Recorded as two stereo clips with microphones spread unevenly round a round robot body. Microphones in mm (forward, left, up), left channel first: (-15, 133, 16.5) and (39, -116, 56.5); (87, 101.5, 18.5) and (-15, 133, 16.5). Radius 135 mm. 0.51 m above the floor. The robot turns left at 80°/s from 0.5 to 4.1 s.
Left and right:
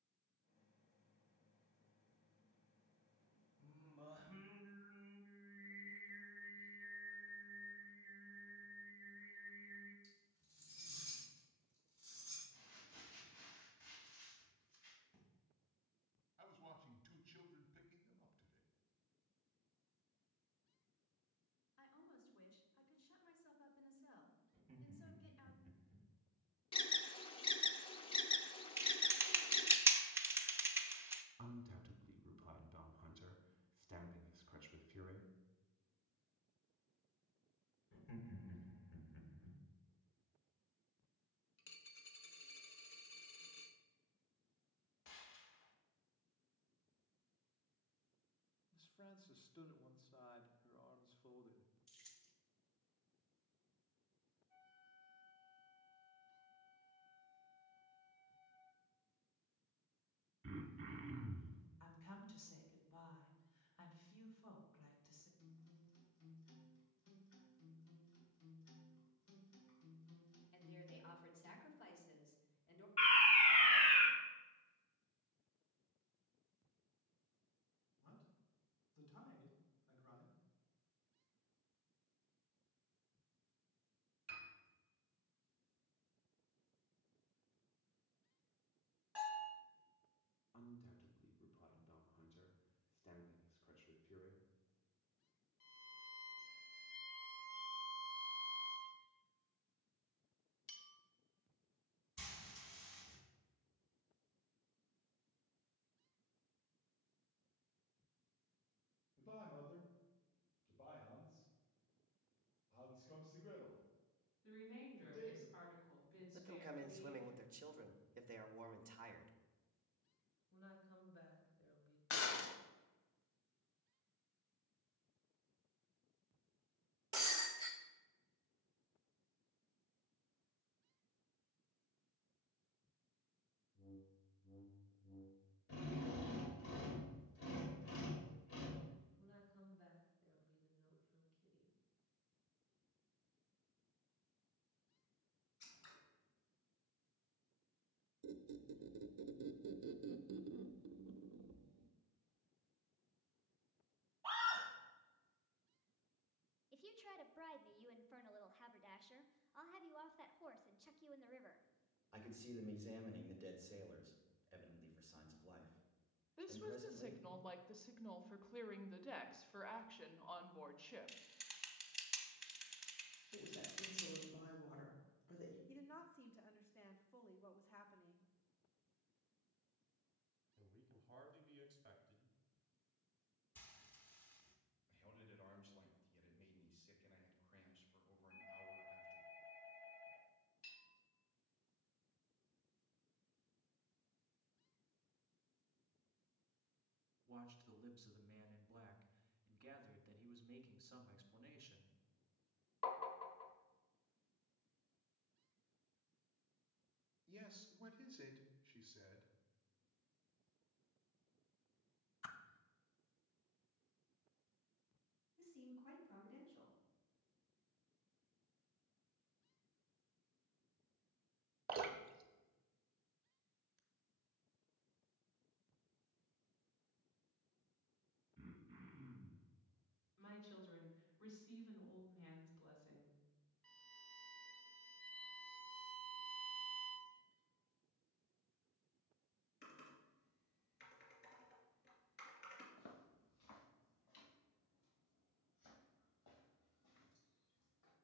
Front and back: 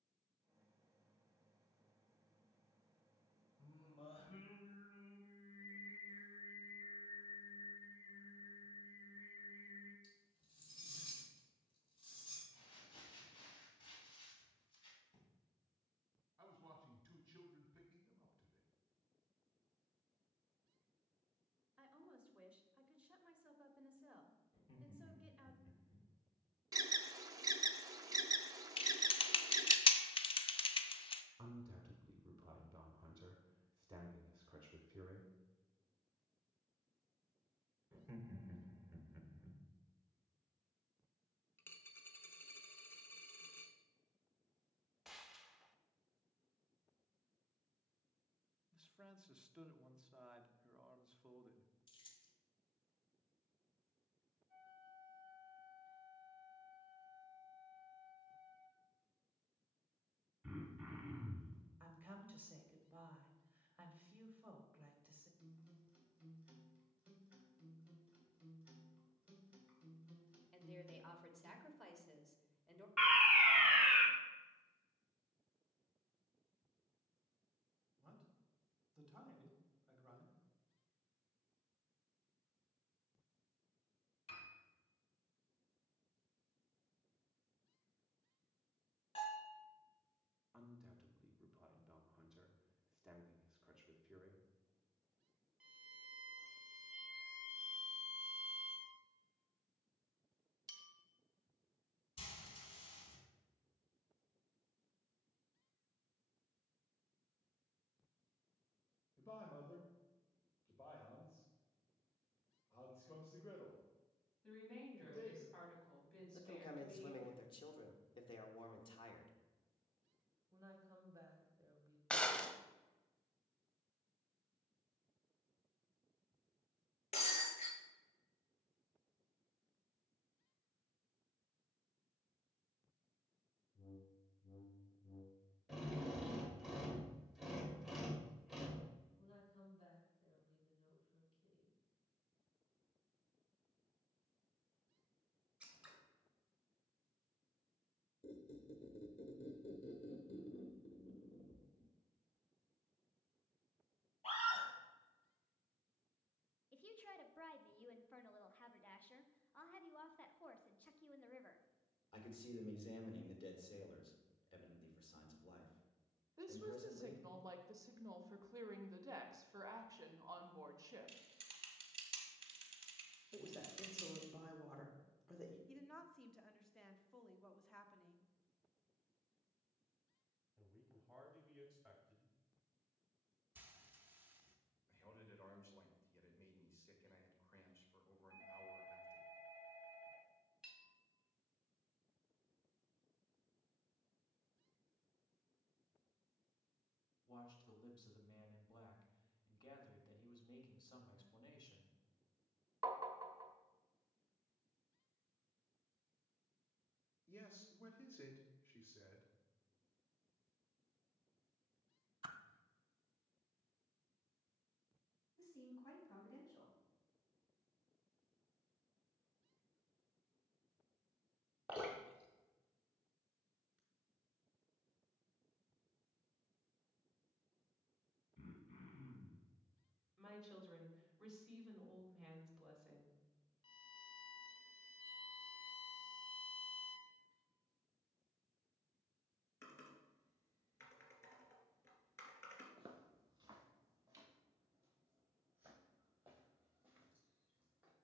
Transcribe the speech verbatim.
I was watching two children picking them up today. I almost wish I could shut myself up in a cell, and so get out... Undoubtedly, replied Don Hunter, stamping his crutch with fury. Miss Frances stood at one side, her arms folded. I've come to say goodbye, and few folk like to say... And there they offered sacrifices, and... What? The tide had run in? Undoubtedly, replied Don Hunter, stamping his crutch with fury. Goodbye, Mother. Goodbye, Hans. Alex comes to griddle. The remainder of this article bids fair to the... Let them come in swimming with their children, if they are warm and tired. When I come back, there'll be... When I come back, there'll be the note from Kitty. If you try to bribe me, you infernal little haberdasher, I'll have you off that horse and chuck you in the river. I could see them examining the dead sailors, evidently for signs of life. This and was presently... the signal like the signal for clearing the decks for action on board ship. What was that insolent Bywater? Are they... He did not seem to understand fully what was happening. And we can hardly be expected. I held it at arm's length, yet it made me sick and I had cramps for over an hour after. Watched the lips of the man in black and gathered that he was making some explanation. Yes, what is it? She said. This seemed quite confidential. My children, receive an old man's blessing.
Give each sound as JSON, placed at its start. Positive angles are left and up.
{"t": 3.6, "sound": "singing", "azimuth_deg": 45, "distance_m": 2.0}
{"t": 10.0, "sound": "cutlery clinking", "azimuth_deg": 20, "distance_m": 2.5}
{"t": 12.5, "sound": "crumpling", "azimuth_deg": 20, "distance_m": 3.0}
{"t": 16.4, "sound": "a man speaking", "azimuth_deg": -135, "distance_m": 1.0}
{"t": 21.8, "sound": "a woman speaking", "azimuth_deg": 85, "distance_m": 1.8}
{"t": 24.5, "sound": "laughter", "azimuth_deg": -15, "distance_m": 1.4}
{"t": 26.7, "sound": "an alarm", "azimuth_deg": 140, "distance_m": 0.6}
{"t": 28.8, "sound": "typing on a keyboard", "azimuth_deg": 5, "distance_m": 0.6}
{"t": 31.4, "sound": "a man speaking", "azimuth_deg": -140, "distance_m": 0.9}
{"t": 37.9, "sound": "laughter", "azimuth_deg": 100, "distance_m": 1.7}
{"t": 41.6, "sound": "a dropped coin", "azimuth_deg": 55, "distance_m": 0.9}
{"t": 45.0, "sound": "a gunshot", "azimuth_deg": 75, "distance_m": 0.9}
{"t": 48.7, "sound": "a man speaking", "azimuth_deg": 90, "distance_m": 0.8}
{"t": 51.9, "sound": "keys jangling", "azimuth_deg": 20, "distance_m": 1.1}
{"t": 54.5, "sound": "a flute", "azimuth_deg": 80, "distance_m": 3.5}
{"t": 60.4, "sound": "throat clearing", "azimuth_deg": -125, "distance_m": 1.4}
{"t": 61.8, "sound": "a woman speaking", "azimuth_deg": 90, "distance_m": 2.0}
{"t": 65.4, "sound": "a guitar", "azimuth_deg": 85, "distance_m": 2.5}
{"t": 70.5, "sound": "a woman speaking", "azimuth_deg": 70, "distance_m": 1.8}
{"t": 73.0, "sound": "a fire alarm", "azimuth_deg": 80, "distance_m": 2.0}
{"t": 78.0, "sound": "a man speaking", "azimuth_deg": 80, "distance_m": 2.5}
{"t": 84.3, "sound": "a piano", "azimuth_deg": -10, "distance_m": 2.0}
{"t": 89.2, "sound": "a bell", "azimuth_deg": 10, "distance_m": 4.0}
{"t": 90.5, "sound": "a man speaking", "azimuth_deg": 85, "distance_m": 1.1}
{"t": 95.6, "sound": "a violin", "azimuth_deg": 85, "distance_m": 2.5}
{"t": 100.7, "sound": "a bell", "azimuth_deg": 115, "distance_m": 1.1}
{"t": 102.2, "sound": "frying", "azimuth_deg": 15, "distance_m": 2.5}
{"t": 109.2, "sound": "a man speaking", "azimuth_deg": 45, "distance_m": 1.9}
{"t": 114.4, "sound": "a woman speaking", "azimuth_deg": 65, "distance_m": 4.0}
{"t": 116.3, "sound": "a man speaking", "azimuth_deg": -20, "distance_m": 0.9}
{"t": 120.5, "sound": "a woman speaking", "azimuth_deg": 115, "distance_m": 1.5}
{"t": 122.1, "sound": "a gunshot", "azimuth_deg": 65, "distance_m": 1.0}
{"t": 127.1, "sound": "breaking glass", "azimuth_deg": -5, "distance_m": 3.0}
{"t": 133.8, "sound": "a whoosh", "azimuth_deg": 35, "distance_m": 0.5}
{"t": 135.7, "sound": "a drill", "azimuth_deg": 75, "distance_m": 2.0}
{"t": 139.2, "sound": "a woman speaking", "azimuth_deg": 15, "distance_m": 4.0}
{"t": 145.6, "sound": "scissors", "azimuth_deg": 85, "distance_m": 2.5}
{"t": 148.2, "sound": "a squeak", "azimuth_deg": -70, "distance_m": 0.5}
{"t": 154.2, "sound": "a scream", "azimuth_deg": 0, "distance_m": 4.0}
{"t": 156.7, "sound": "a woman speaking", "azimuth_deg": 35, "distance_m": 0.7}
{"t": 162.1, "sound": "a man speaking", "azimuth_deg": 5, "distance_m": 1.6}
{"t": 166.4, "sound": "a woman speaking", "azimuth_deg": 170, "distance_m": 0.7}
{"t": 171.1, "sound": "typing on a keyboard", "azimuth_deg": -175, "distance_m": 0.7}
{"t": 173.3, "sound": "a woman speaking", "azimuth_deg": 75, "distance_m": 1.3}
{"t": 175.7, "sound": "a woman speaking", "azimuth_deg": 60, "distance_m": 0.8}
{"t": 180.6, "sound": "a man speaking", "azimuth_deg": -115, "distance_m": 1.2}
{"t": 183.6, "sound": "frying", "azimuth_deg": 140, "distance_m": 0.8}
{"t": 184.9, "sound": "a man speaking", "azimuth_deg": 45, "distance_m": 2.0}
{"t": 188.3, "sound": "a doorbell", "azimuth_deg": 100, "distance_m": 3.5}
{"t": 190.6, "sound": "a bell", "azimuth_deg": 80, "distance_m": 3.5}
{"t": 197.3, "sound": "a man speaking", "azimuth_deg": -35, "distance_m": 1.1}
{"t": 202.8, "sound": "tapping", "azimuth_deg": 130, "distance_m": 0.9}
{"t": 207.3, "sound": "a man speaking", "azimuth_deg": -20, "distance_m": 1.1}
{"t": 212.2, "sound": "a whoosh", "azimuth_deg": 125, "distance_m": 0.6}
{"t": 215.4, "sound": "a woman speaking", "azimuth_deg": 35, "distance_m": 3.5}
{"t": 221.7, "sound": "dripping", "azimuth_deg": -125, "distance_m": 0.9}
{"t": 228.4, "sound": "throat clearing", "azimuth_deg": -5, "distance_m": 2.0}
{"t": 230.2, "sound": "a woman speaking", "azimuth_deg": 80, "distance_m": 2.5}
{"t": 233.6, "sound": "a violin", "azimuth_deg": 10, "distance_m": 1.0}
{"t": 239.6, "sound": "typing on a keyboard", "azimuth_deg": 50, "distance_m": 2.5}
{"t": 242.8, "sound": "footsteps", "azimuth_deg": 115, "distance_m": 2.0}